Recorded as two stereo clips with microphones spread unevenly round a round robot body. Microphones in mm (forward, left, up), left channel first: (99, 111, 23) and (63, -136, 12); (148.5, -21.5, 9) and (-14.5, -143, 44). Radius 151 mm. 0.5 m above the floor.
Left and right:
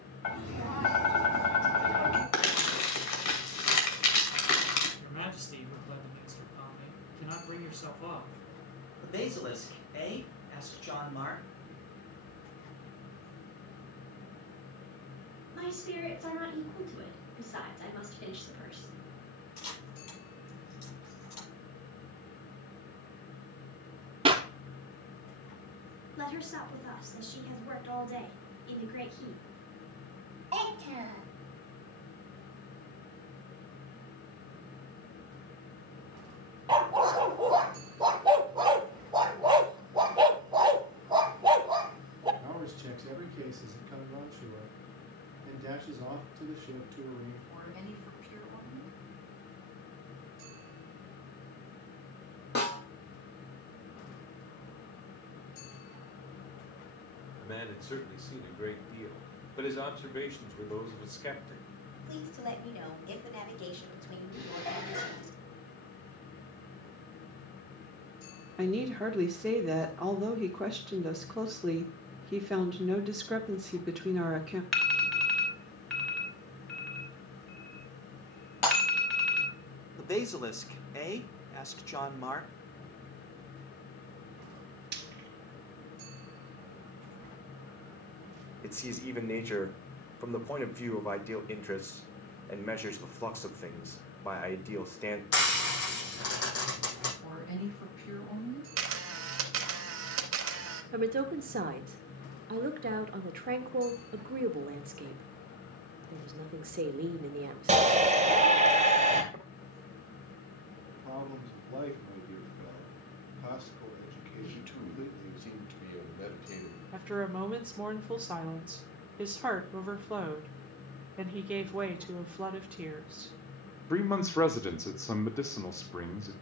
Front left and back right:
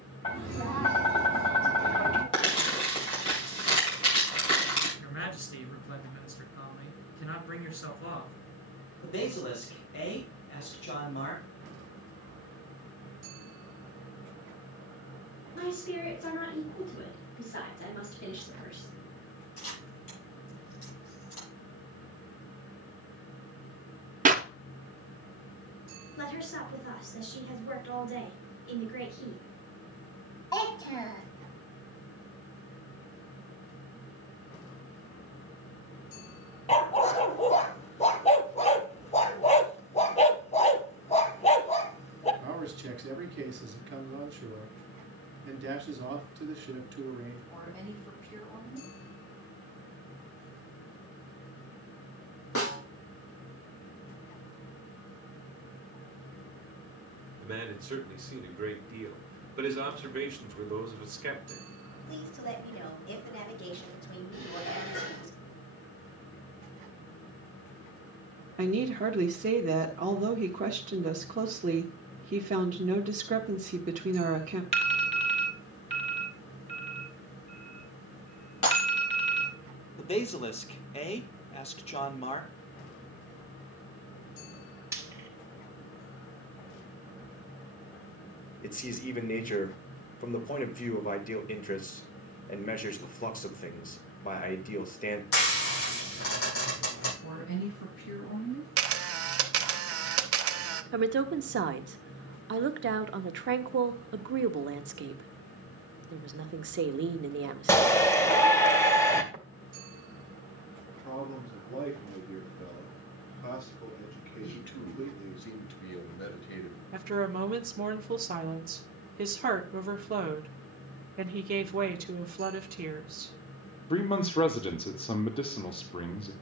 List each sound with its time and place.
0.2 s tapping: 100° left, 3 m
2.3 s crumpling: 100° left, 2.5 m
5.0 s a man speaking: 20° left, 5.5 m
9.0 s a man speaking: 50° left, 3 m
15.5 s a woman speaking: 45° left, 4 m
19.6 s a camera shutter: 70° left, 7 m
24.2 s a clap: 135° right, 0.7 m
26.2 s a woman speaking: 40° left, 7.5 m
30.5 s a child speaking: 30° right, 2 m
36.7 s a dog barking: 25° right, 1.2 m
42.4 s a man speaking: 170° right, 1.9 m
47.5 s a woman speaking: 115° left, 3.5 m
52.5 s a snare drum: 35° left, 5 m
57.4 s a man speaking: 160° left, 1.6 m
62.1 s a woman speaking: 80° left, 3.5 m
64.3 s dishes clattering: 30° left, 5.5 m
68.6 s a woman speaking: 175° left, 1.1 m
74.7 s an alarm: 10° right, 2.5 m
78.6 s breaking glass: 70° left, 5 m
80.0 s a man speaking: 5° left, 1.4 m
84.9 s frying: 60° right, 2 m
88.6 s a man speaking: straight ahead, 1.9 m
95.3 s frying: 55° left, 7.5 m
97.2 s a woman speaking: 60° left, 7 m
98.8 s a camera shutter: 150° right, 0.8 m
100.9 s a woman speaking: 140° right, 0.9 m
107.7 s a shout: 35° right, 1.9 m
109.3 s tapping: 145° right, 1.6 m
110.9 s a man speaking: 90° left, 2.5 m
114.4 s a man speaking: 25° left, 2.5 m
116.9 s a woman speaking: 175° right, 0.8 m
123.9 s a man speaking: 5° left, 1.1 m